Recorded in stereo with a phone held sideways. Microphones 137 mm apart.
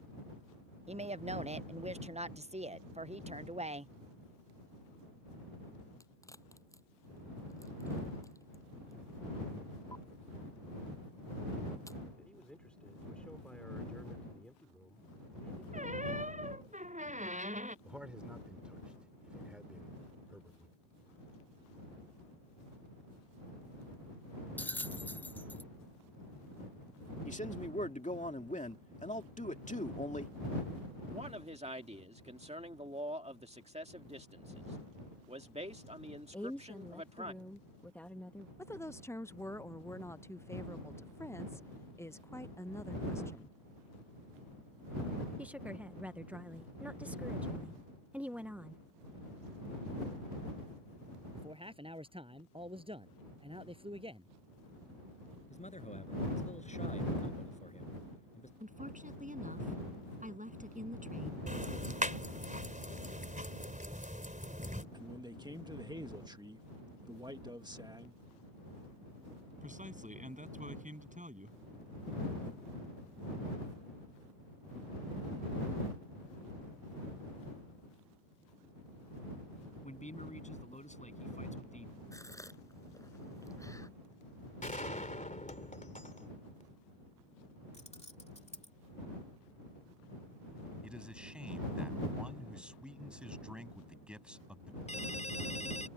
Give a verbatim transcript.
He may have known it and wished her not to see it, for he turned away. That he was interested was shown by our adjournment to the empty room. The heart has not been touched. If it had been, Herbert would. He sends me word to go on and win, and I'll do it too, only... One of his ideas concerning the law of the successive distances was based on the inscription of a triangle. Without another... Whether those terms were or were not too favorable to France is quite another question. He shook her head rather dryly, not discouragingly, and he went on. For half an hour's time, all was done, and out they flew again. His mother, however, was a little shy of company for him. Unfortunately enough, I left it in the train. And when they came to the hazel tree, the white dove sang. Precisely, and that's what I came to tell you. When Beamer reaches the Lotus Lake, he fights with demons. It is a shame that one who sweetens his drink with the gifts of the...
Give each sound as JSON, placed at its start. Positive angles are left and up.
{"t": 0.9, "sound": "a woman speaking", "side_deg": -60}
{"t": 6.0, "sound": "a crack", "side_deg": 25}
{"t": 12.2, "sound": "a man speaking", "side_deg": 10}
{"t": 15.7, "sound": "a squeak", "side_deg": -75}
{"t": 17.9, "sound": "a man speaking", "side_deg": -10}
{"t": 24.6, "sound": "a bell", "side_deg": 15}
{"t": 27.2, "sound": "a man speaking", "side_deg": 75}
{"t": 31.1, "sound": "a man speaking", "side_deg": -55}
{"t": 36.3, "sound": "a woman speaking", "side_deg": 10}
{"t": 38.6, "sound": "a woman speaking", "side_deg": 20}
{"t": 45.4, "sound": "a woman speaking", "side_deg": -10}
{"t": 51.4, "sound": "a man speaking", "side_deg": -45}
{"t": 55.5, "sound": "a man speaking", "side_deg": 65}
{"t": 58.6, "sound": "a woman speaking", "side_deg": -85}
{"t": 61.5, "sound": "ticking", "side_deg": -90}
{"t": 64.9, "sound": "a man speaking", "side_deg": -35}
{"t": 69.6, "sound": "a man speaking", "side_deg": -80}
{"t": 79.8, "sound": "a man speaking", "side_deg": 70}
{"t": 82.1, "sound": "a gasp", "side_deg": 25}
{"t": 84.6, "sound": "a gunshot", "side_deg": 80}
{"t": 87.7, "sound": "keys jangling", "side_deg": 60}
{"t": 90.8, "sound": "a man speaking", "side_deg": -10}
{"t": 94.9, "sound": "a ringtone", "side_deg": 60}